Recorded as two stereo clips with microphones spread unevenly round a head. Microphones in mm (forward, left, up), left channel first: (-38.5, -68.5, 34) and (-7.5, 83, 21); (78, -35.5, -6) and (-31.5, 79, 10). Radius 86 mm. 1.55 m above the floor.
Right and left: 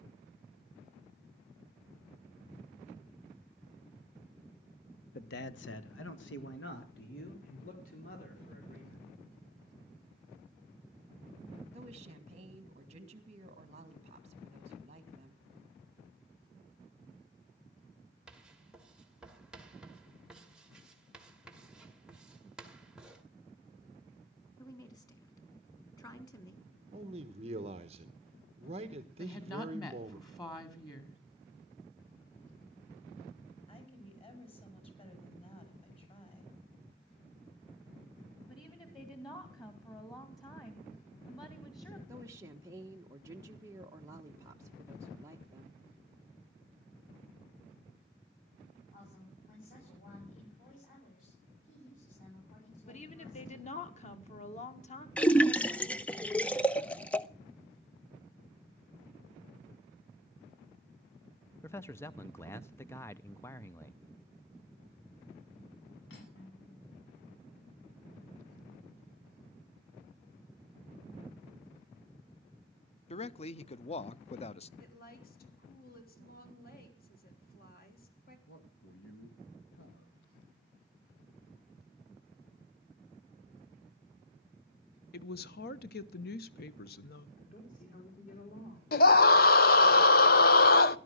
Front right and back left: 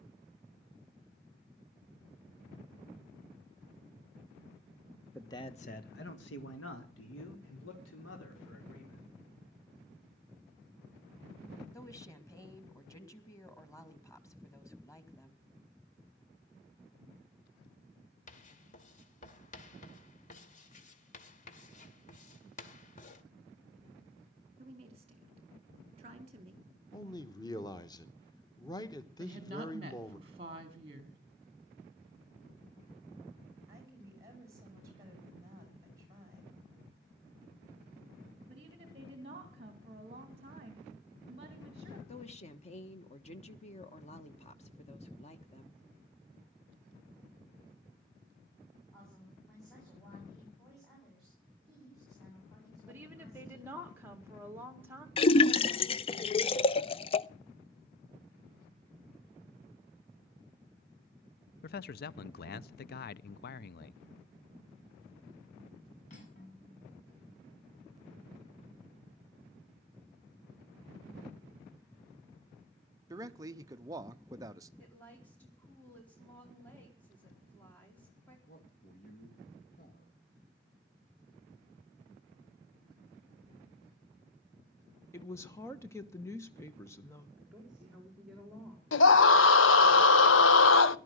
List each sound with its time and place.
5.2 s a man speaking: 130° right, 1.1 m; by 9.1 s 55° right, 5 m
11.7 s a woman speaking: 25° left, 2.5 m
18.3 s writing: 10° right, 2 m
24.6 s a woman speaking: 170° right, 3 m
26.9 s a man speaking: 20° left, 1.2 m
29.2 s a woman speaking: 165° right, 3 m
33.7 s a woman speaking: 155° right, 6.5 m
38.5 s a woman speaking: 170° right, 2.5 m
42.1 s a woman speaking: 5° left, 1.2 m
48.9 s a woman speaking: 135° right, 9 m
52.9 s a woman speaking: 145° right, 2 m
55.2 s a splash: 40° right, 0.5 m
61.6 s a man speaking: 30° right, 0.5 m
66.1 s cutlery clinking: 100° right, 7 m
73.1 s a man speaking: 155° right, 0.7 m
74.8 s a woman speaking: 130° right, 4.5 m
78.5 s a man speaking: 95° right, 2 m
85.1 s a woman speaking: 125° right, 1.1 m
87.4 s a woman speaking: 140° right, 4.5 m
88.9 s a scream: 65° right, 1.1 m